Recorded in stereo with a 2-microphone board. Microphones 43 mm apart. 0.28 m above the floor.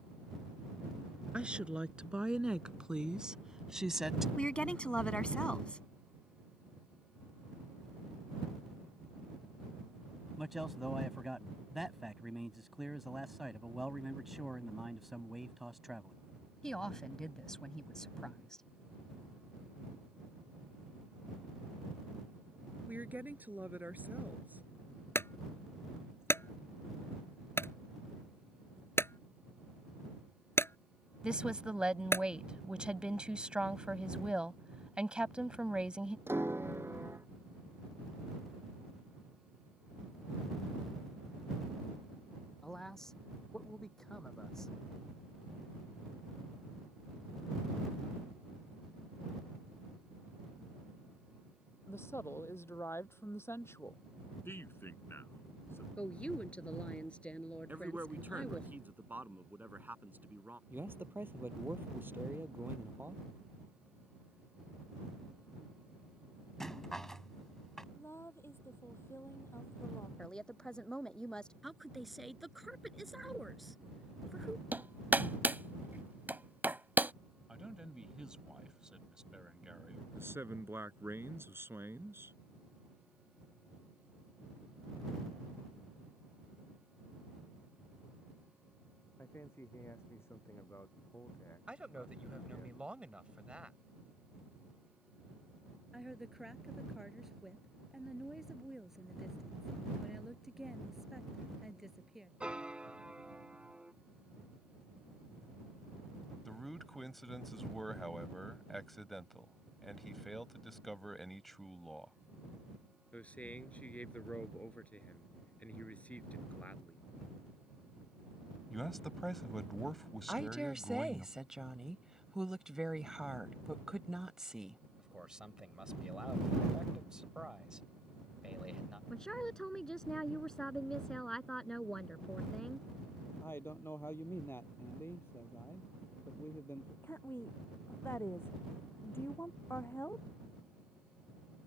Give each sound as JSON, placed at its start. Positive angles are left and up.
{"t": 1.3, "sound": "a woman speaking", "side_deg": -25}
{"t": 4.4, "sound": "a woman speaking", "side_deg": 25}
{"t": 10.4, "sound": "a man speaking", "side_deg": -5}
{"t": 16.6, "sound": "a woman speaking", "side_deg": 15}
{"t": 22.9, "sound": "a woman speaking", "side_deg": -45}
{"t": 25.1, "sound": "a clunk", "side_deg": 75}
{"t": 31.2, "sound": "a woman speaking", "side_deg": -25}
{"t": 36.3, "sound": "a piano", "side_deg": -70}
{"t": 42.6, "sound": "a man speaking", "side_deg": 10}
{"t": 51.9, "sound": "a woman speaking", "side_deg": 85}
{"t": 54.5, "sound": "a man speaking", "side_deg": 70}
{"t": 56.0, "sound": "a woman speaking", "side_deg": 25}
{"t": 57.7, "sound": "a man speaking", "side_deg": -45}
{"t": 60.7, "sound": "a man speaking", "side_deg": -55}
{"t": 66.6, "sound": "a rattle", "side_deg": 10}
{"t": 67.9, "sound": "a woman speaking", "side_deg": 80}
{"t": 70.2, "sound": "a woman speaking", "side_deg": 20}
{"t": 71.6, "sound": "a woman speaking", "side_deg": 0}
{"t": 74.7, "sound": "hammering", "side_deg": -50}
{"t": 77.5, "sound": "a man speaking", "side_deg": -20}
{"t": 80.2, "sound": "a man speaking", "side_deg": -70}
{"t": 89.2, "sound": "a man speaking", "side_deg": 75}
{"t": 91.7, "sound": "a man speaking", "side_deg": -30}
{"t": 95.9, "sound": "a woman speaking", "side_deg": -10}
{"t": 102.4, "sound": "a piano", "side_deg": -25}
{"t": 106.5, "sound": "a man speaking", "side_deg": 5}
{"t": 113.1, "sound": "a man speaking", "side_deg": 35}
{"t": 118.7, "sound": "a man speaking", "side_deg": 5}
{"t": 120.3, "sound": "a woman speaking", "side_deg": -15}
{"t": 125.0, "sound": "a man speaking", "side_deg": -20}
{"t": 129.1, "sound": "a woman speaking", "side_deg": 15}
{"t": 133.4, "sound": "a man speaking", "side_deg": 65}
{"t": 137.0, "sound": "a woman speaking", "side_deg": 65}